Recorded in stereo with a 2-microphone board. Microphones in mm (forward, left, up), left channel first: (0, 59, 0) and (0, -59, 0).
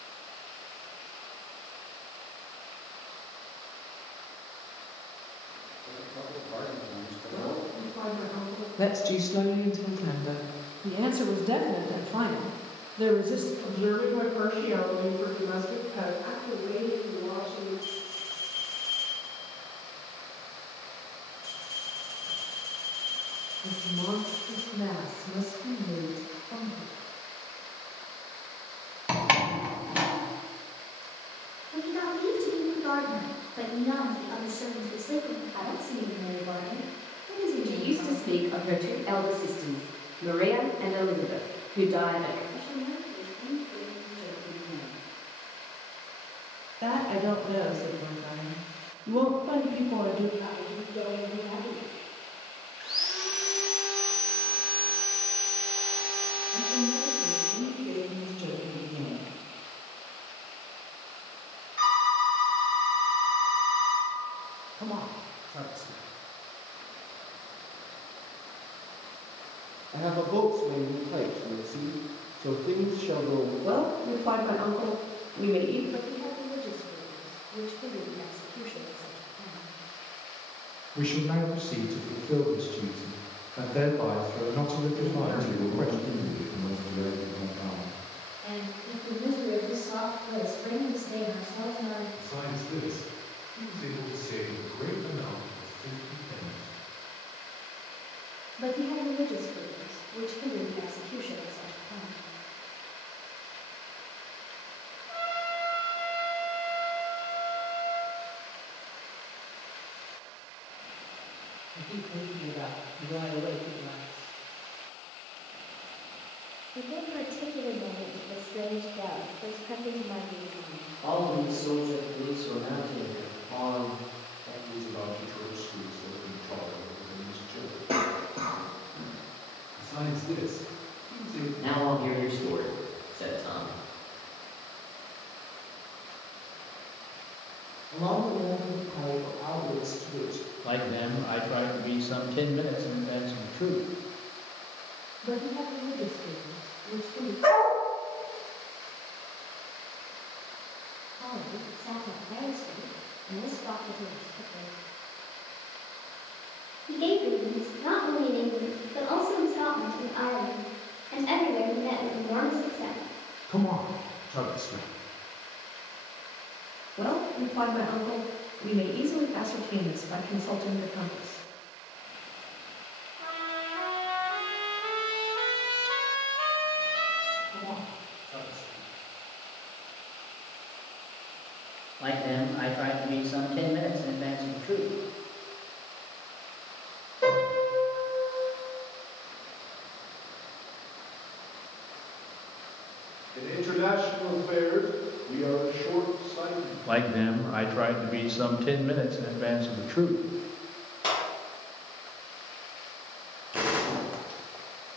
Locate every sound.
5.9 s a man speaking: 5° left (ahead or behind), 1.2 m; by 7.7 s 55° left (ahead or behind), 0.9 m
7.3 s a woman speaking: 55° left (ahead or behind), 1.2 m
8.8 s a woman speaking: 30° left (ahead or behind), 0.5 m
10.8 s a woman speaking: 45° right (ahead or behind), 0.6 m
13.6 s a woman speaking: 70° left (ahead or behind), 1.3 m
16.2 s a woman speaking: 65° left (ahead or behind), 1.9 m
17.8 s a bell: 30° left (ahead or behind), 0.5 m
23.6 s a woman speaking: 20° left (ahead or behind), 0.9 m
29.1 s a door slam: 10° right (ahead or behind), 0.6 m
31.7 s a woman speaking: 10° left (ahead or behind), 1.7 m
35.5 s a woman speaking: 70° right (ahead or behind), 1.1 m
37.6 s a woman speaking: 40° right (ahead or behind), 1.0 m
42.5 s a woman speaking: 15° left (ahead or behind), 1.6 m
46.8 s a woman speaking: 80° right, 0.6 m
50.4 s a woman speaking: 85° left, 1.4 m
52.8 s sawing: 5° right (ahead or behind), 0.7 m
56.5 s a woman speaking: 70° right (ahead or behind), 1.1 m
61.8 s a phone ringing: 40° left (ahead or behind), 1.7 m
64.8 s a man speaking: 35° right (ahead or behind), 0.6 m
69.9 s a man speaking: 75° right (ahead or behind), 0.6 m
73.6 s a woman speaking: 45° right (ahead or behind), 0.7 m
75.9 s a woman speaking: 10° left (ahead or behind), 0.8 m
81.0 s a man speaking: 10° left (ahead or behind), 0.9 m
85.0 s a man speaking: 65° left (ahead or behind), 1.4 m
88.4 s a woman speaking: 35° left (ahead or behind), 1.8 m
92.2 s a man speaking: 45° left (ahead or behind), 1.7 m
98.6 s a woman speaking: 5° right (ahead or behind), 1.3 m
105.1 s a trumpet: 40° left (ahead or behind), 1.3 m
111.7 s a man speaking: 45° left (ahead or behind), 1.7 m
116.8 s a woman speaking: 10° right (ahead or behind), 0.7 m
121.0 s a man speaking: 65° left (ahead or behind), 1.5 m
124.6 s a man speaking: 75° left (ahead or behind), 1.7 m
127.9 s a cough: 55° right (ahead or behind), 1.0 m
129.8 s a man speaking: 35° left (ahead or behind), 1.7 m
131.6 s a man speaking: 45° left (ahead or behind), 1.5 m
137.9 s a woman speaking: 35° left (ahead or behind), 1.6 m
140.6 s a man speaking: 50° left (ahead or behind), 0.6 m
145.2 s a woman speaking: 40° left (ahead or behind), 0.7 m
147.4 s a dog barking: 50° left (ahead or behind), 1.9 m
151.2 s a woman speaking: 15° right (ahead or behind), 1.2 m
156.9 s a woman speaking: 70° left (ahead or behind), 1.6 m
163.5 s a man speaking: 40° left (ahead or behind), 0.7 m
167.0 s a woman speaking: 50° left (ahead or behind), 1.0 m
173.2 s a trumpet: 45° right (ahead or behind), 0.5 m
177.5 s a man speaking: 50° left (ahead or behind), 2.0 m
182.0 s a man speaking: 10° left (ahead or behind), 1.0 m
187.2 s a piano: 35° left (ahead or behind), 1.6 m
193.3 s a man speaking: 55° left (ahead or behind), 1.7 m
196.9 s a man speaking: 5° right (ahead or behind), 0.5 m
201.0 s a clap: 45° left (ahead or behind), 1.4 m
203.5 s a gunshot: 15° right (ahead or behind), 0.6 m